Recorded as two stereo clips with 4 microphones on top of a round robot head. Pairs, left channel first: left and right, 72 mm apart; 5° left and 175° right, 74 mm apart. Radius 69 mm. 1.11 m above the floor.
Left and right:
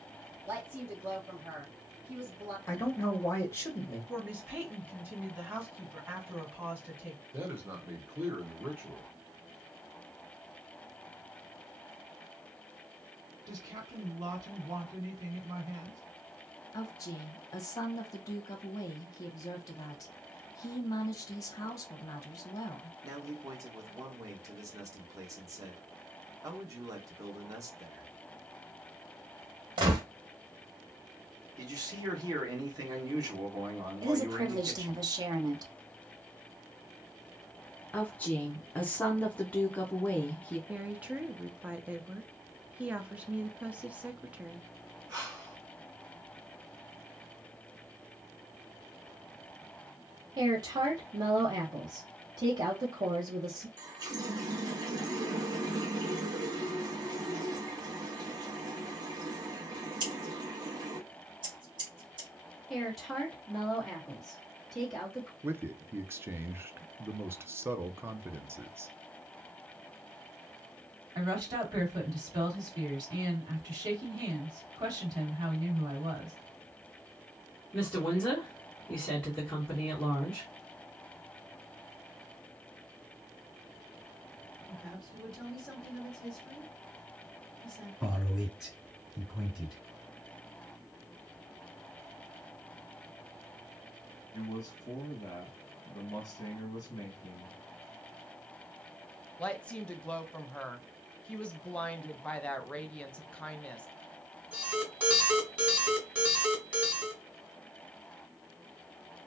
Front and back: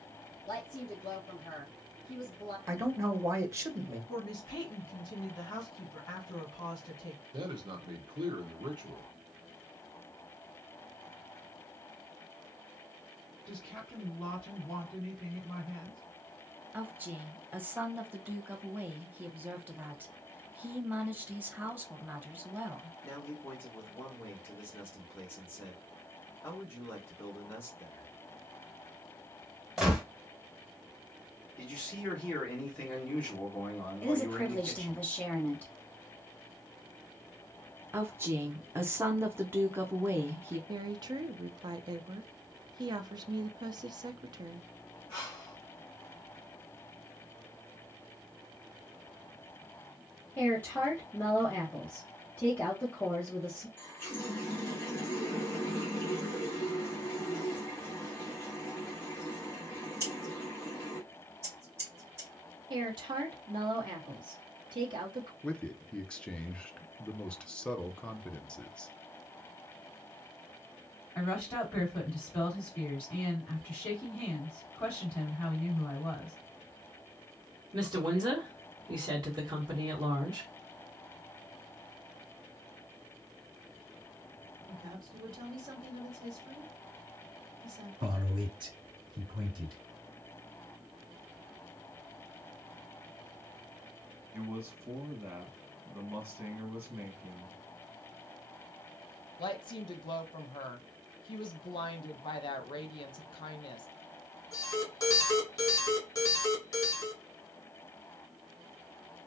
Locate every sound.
0.5 s a woman speaking: 30° right, 1.7 m
2.7 s a man speaking: 140° left, 1.2 m
4.1 s a woman speaking: 25° right, 1.9 m
7.3 s a man speaking: 150° right, 1.1 m
13.5 s a woman speaking: 65° right, 2.5 m
16.7 s a woman speaking: 125° left, 1.0 m
23.0 s a man speaking: 55° right, 1.3 m
29.8 s a gunshot: 85° right, 1.3 m
31.6 s a man speaking: 65° right, 1.5 m
34.0 s a woman speaking: 65° right, 0.9 m
37.9 s a woman speaking: 145° left, 0.6 m
40.7 s a woman speaking: 160° right, 0.6 m
45.1 s breathing: 60° right, 2.5 m
50.4 s a woman speaking: 65° right, 0.8 m
53.8 s a running tap: 60° right, 1.0 m
60.0 s scissors: 105° right, 1.3 m
62.7 s a woman speaking: straight behind, 1.1 m
65.4 s a man speaking: 60° right, 0.6 m
71.2 s a woman speaking: 60° right, 2 m
77.7 s a woman speaking: 170° left, 1.3 m
84.7 s a woman speaking: 175° right, 1.6 m
88.0 s a man speaking: 175° right, 1.8 m
94.3 s a man speaking: 130° left, 1.5 m
99.4 s a woman speaking: 15° left, 0.7 m
104.5 s an alarm: 25° right, 2 m